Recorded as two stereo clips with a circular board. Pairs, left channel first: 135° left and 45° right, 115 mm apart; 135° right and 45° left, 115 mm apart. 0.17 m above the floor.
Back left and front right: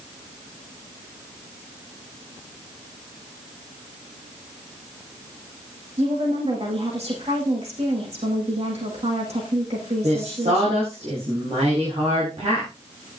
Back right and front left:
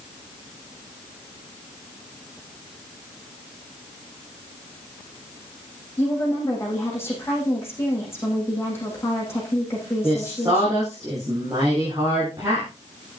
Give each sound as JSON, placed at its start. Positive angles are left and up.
{"t": 6.0, "sound": "a woman speaking", "azimuth_deg": -65, "distance_m": 8.5}
{"t": 10.0, "sound": "a woman speaking", "azimuth_deg": -15, "distance_m": 8.0}